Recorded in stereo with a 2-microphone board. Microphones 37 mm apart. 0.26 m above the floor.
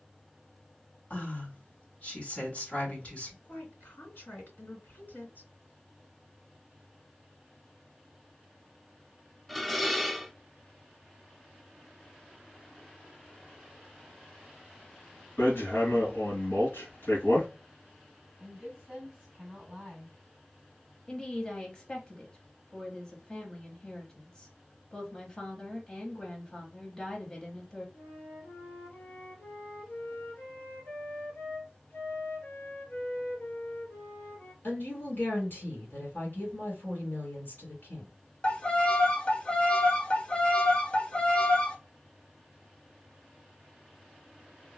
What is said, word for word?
Ah, she said, striving to smile. Quite contrite and repentant. Wedge hammer on mulch, take one. And good sense cannot lie. Indeed, I expected it, for it is a family inheritance. Both my father and grandfather died of it in the third... And you will guarantee that if I give my forty millions to the king...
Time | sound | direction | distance
1.1 | a woman speaking | 35° left (ahead or behind) | 2.5 m
3.4 | a woman speaking | 65° left (ahead or behind) | 3 m
9.5 | dishes clattering | 5° left (ahead or behind) | 0.7 m
15.4 | hammering | 70° left (ahead or behind) | 2.5 m
18.4 | a woman speaking | 20° right (ahead or behind) | 2.5 m
21.1 | a woman speaking | 20° left (ahead or behind) | 1.2 m
27.9 | a flute | 60° left (ahead or behind) | 1.6 m
34.6 | a woman speaking | 65° left (ahead or behind) | 3 m
38.4 | a violin | 30° left (ahead or behind) | 0.7 m